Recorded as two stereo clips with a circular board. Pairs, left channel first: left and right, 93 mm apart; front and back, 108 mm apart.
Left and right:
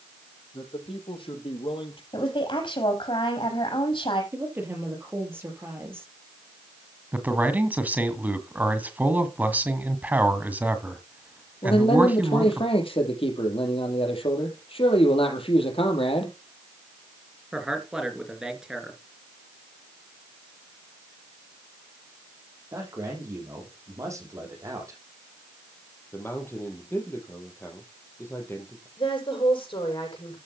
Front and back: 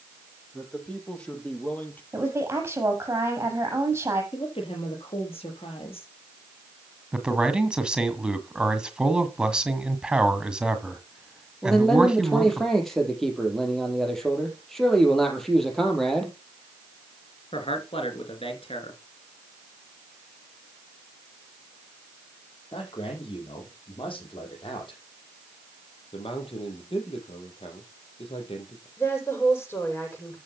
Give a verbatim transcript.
that the people should be willing to... It was the actual crying of her own child. He looked at him with a cold surprise. But the writings of Saint Luke are as full of blessing and power as ever. Well, and then lend me the twenty francs, said the keeper, leaning on the other shoulder. Surely you will not refuse a comrade. Her heart fluttered with a vague terror. Not granted, you know. You mustn't let it out. The mountain in the biblical account is identical. There's the whole story I can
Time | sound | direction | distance
0.5 | a man speaking | 80° left | 7 m
2.1 | a woman speaking | 115° left | 5.5 m
4.3 | a woman speaking | 25° right | 5.5 m
7.1 | a man speaking | 110° right | 1.7 m
11.6 | a man speaking | 85° left | 4.5 m
17.5 | a man speaking | 10° right | 3.5 m
22.7 | a man speaking | 35° right | 6.5 m
26.1 | a man speaking | 25° left | 4.5 m
29.0 | a woman speaking | 70° left | 8 m